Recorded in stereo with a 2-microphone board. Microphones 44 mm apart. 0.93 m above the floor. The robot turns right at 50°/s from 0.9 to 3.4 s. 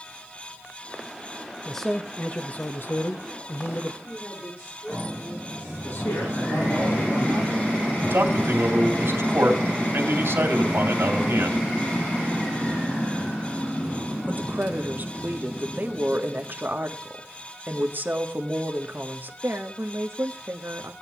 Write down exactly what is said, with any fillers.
Yes, sir. Enter the side facility. The documenting over this is court, and he decided upon it out of hand. But the creditors pleaded that they were an extra article and would sell for more than common. Yeah, when raised one finger.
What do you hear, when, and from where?
1.6 s a man speaking: 5° left, 1.0 m; by 3.9 s 95° left, 1.0 m
4.0 s a woman speaking: 35° left (ahead or behind), 7.5 m
5.8 s a man speaking: 80° left, 10 m
8.0 s a man speaking: 65° right (ahead or behind), 2.5 m
14.2 s a woman speaking: 50° right (ahead or behind), 1.6 m
19.4 s a woman speaking: 70° right (ahead or behind), 0.9 m